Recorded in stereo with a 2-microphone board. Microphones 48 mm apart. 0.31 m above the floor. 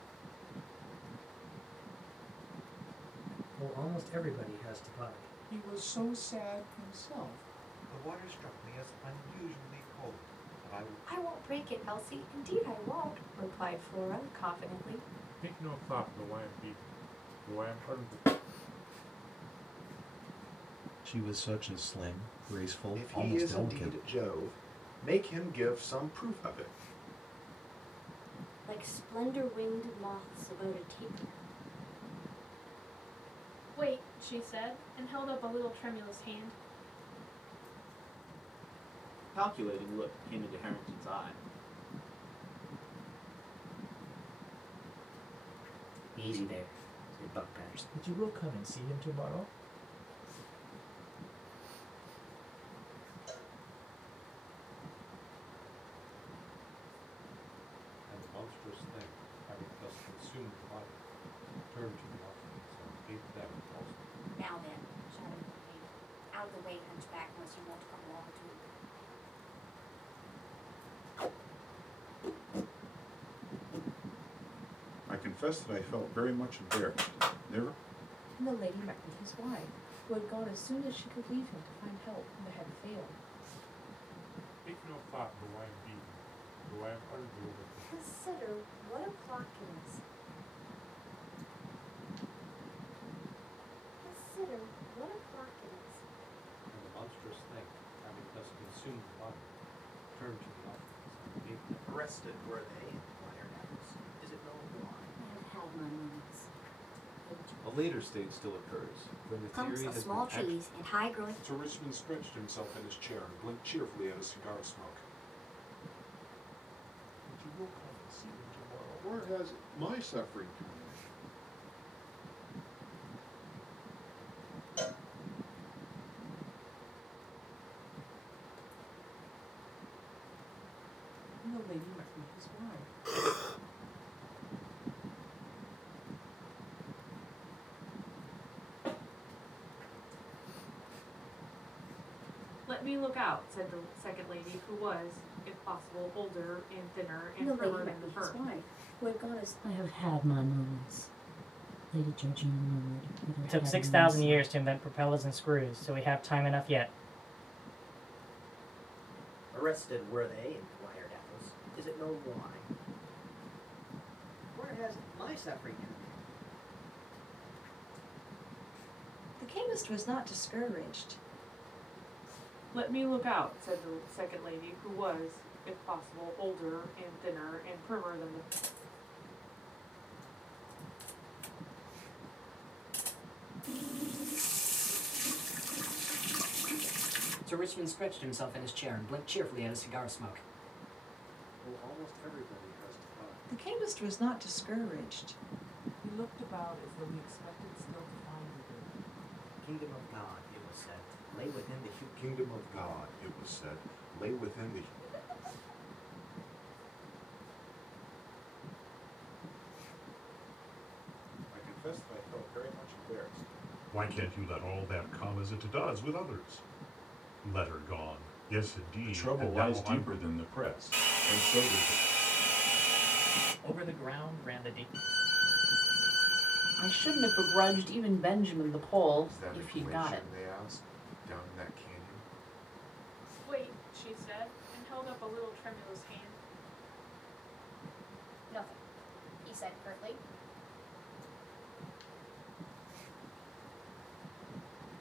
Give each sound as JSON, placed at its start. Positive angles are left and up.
{"t": 3.6, "sound": "a man speaking", "side_deg": -15, "distance_m": 1.4}
{"t": 5.5, "sound": "a woman speaking", "side_deg": 5, "distance_m": 1.6}
{"t": 7.9, "sound": "a man speaking", "side_deg": 30, "distance_m": 1.1}
{"t": 11.1, "sound": "a woman speaking", "side_deg": 10, "distance_m": 2.0}
{"t": 15.4, "sound": "a man speaking", "side_deg": -40, "distance_m": 1.7}
{"t": 18.3, "sound": "a snare drum", "side_deg": 75, "distance_m": 0.6}
{"t": 21.1, "sound": "a man speaking", "side_deg": -20, "distance_m": 1.0}
{"t": 22.9, "sound": "a man speaking", "side_deg": 25, "distance_m": 1.1}
{"t": 28.7, "sound": "a woman speaking", "side_deg": 35, "distance_m": 1.3}
{"t": 33.8, "sound": "a woman speaking", "side_deg": 45, "distance_m": 1.9}
{"t": 39.4, "sound": "a man speaking", "side_deg": -15, "distance_m": 1.8}
{"t": 46.1, "sound": "a man speaking", "side_deg": 5, "distance_m": 1.0}
{"t": 47.9, "sound": "a man speaking", "side_deg": -5, "distance_m": 1.3}
{"t": 53.3, "sound": "a cowbell", "side_deg": 5, "distance_m": 1.1}
{"t": 58.1, "sound": "a man speaking", "side_deg": -25, "distance_m": 1.2}
{"t": 64.3, "sound": "a woman speaking", "side_deg": -10, "distance_m": 1.8}
{"t": 71.2, "sound": "tape being pulled", "side_deg": 50, "distance_m": 0.8}
{"t": 75.1, "sound": "a man speaking", "side_deg": 15, "distance_m": 1.0}
{"t": 76.7, "sound": "a clap", "side_deg": 5, "distance_m": 1.1}
{"t": 78.4, "sound": "a woman speaking", "side_deg": 25, "distance_m": 1.0}
{"t": 84.7, "sound": "a man speaking", "side_deg": 10, "distance_m": 2.0}
{"t": 87.9, "sound": "a woman speaking", "side_deg": 10, "distance_m": 2.0}
{"t": 94.0, "sound": "a woman speaking", "side_deg": 25, "distance_m": 0.9}
{"t": 96.7, "sound": "a man speaking", "side_deg": 25, "distance_m": 1.4}
{"t": 101.8, "sound": "a man speaking", "side_deg": 25, "distance_m": 1.8}
{"t": 105.2, "sound": "a woman speaking", "side_deg": 40, "distance_m": 1.4}
{"t": 107.6, "sound": "a man speaking", "side_deg": -30, "distance_m": 1.6}
{"t": 109.5, "sound": "a woman speaking", "side_deg": 0, "distance_m": 2.0}
{"t": 111.4, "sound": "a man speaking", "side_deg": 25, "distance_m": 1.4}
{"t": 117.3, "sound": "a man speaking", "side_deg": -20, "distance_m": 1.8}
{"t": 119.0, "sound": "a man speaking", "side_deg": 5, "distance_m": 1.5}
{"t": 124.8, "sound": "a cowbell", "side_deg": 35, "distance_m": 0.5}
{"t": 131.4, "sound": "a woman speaking", "side_deg": 0, "distance_m": 1.4}
{"t": 133.1, "sound": "a cough", "side_deg": 0, "distance_m": 1.0}
{"t": 138.8, "sound": "a snare drum", "side_deg": 30, "distance_m": 1.7}
{"t": 142.7, "sound": "a woman speaking", "side_deg": 20, "distance_m": 2.0}
{"t": 147.4, "sound": "a woman speaking", "side_deg": 35, "distance_m": 1.4}
{"t": 149.6, "sound": "a woman speaking", "side_deg": 10, "distance_m": 1.1}
{"t": 153.4, "sound": "a man speaking", "side_deg": 0, "distance_m": 0.9}
{"t": 159.5, "sound": "a man speaking", "side_deg": 25, "distance_m": 1.0}
{"t": 164.6, "sound": "a man speaking", "side_deg": 30, "distance_m": 1.3}
{"t": 169.4, "sound": "a woman speaking", "side_deg": 15, "distance_m": 1.2}
{"t": 172.7, "sound": "a woman speaking", "side_deg": -25, "distance_m": 1.3}
{"t": 178.5, "sound": "a camera shutter", "side_deg": 55, "distance_m": 1.3}
{"t": 183.6, "sound": "a running tap", "side_deg": 5, "distance_m": 0.6}
{"t": 187.5, "sound": "a man speaking", "side_deg": 5, "distance_m": 2.0}
{"t": 191.6, "sound": "a man speaking", "side_deg": -15, "distance_m": 1.6}
{"t": 193.5, "sound": "a woman speaking", "side_deg": -5, "distance_m": 0.9}
{"t": 196.0, "sound": "a woman speaking", "side_deg": 50, "distance_m": 1.7}
{"t": 199.6, "sound": "a man speaking", "side_deg": 40, "distance_m": 1.6}
{"t": 202.2, "sound": "a man speaking", "side_deg": 30, "distance_m": 1.5}
{"t": 205.0, "sound": "a giggle", "side_deg": 80, "distance_m": 1.2}
{"t": 211.5, "sound": "a man speaking", "side_deg": -25, "distance_m": 1.8}
{"t": 213.9, "sound": "a man speaking", "side_deg": 10, "distance_m": 2.0}
{"t": 219.0, "sound": "a man speaking", "side_deg": 0, "distance_m": 1.8}
{"t": 220.9, "sound": "a hair dryer", "side_deg": 40, "distance_m": 1.5}
{"t": 223.6, "sound": "a man speaking", "side_deg": 45, "distance_m": 2.0}
{"t": 224.9, "sound": "a violin", "side_deg": -5, "distance_m": 2.0}
{"t": 226.8, "sound": "a woman speaking", "side_deg": 30, "distance_m": 1.0}
{"t": 229.3, "sound": "a man speaking", "side_deg": -20, "distance_m": 1.2}
{"t": 233.5, "sound": "a woman speaking", "side_deg": -5, "distance_m": 1.6}
{"t": 238.5, "sound": "a woman speaking", "side_deg": -25, "distance_m": 1.1}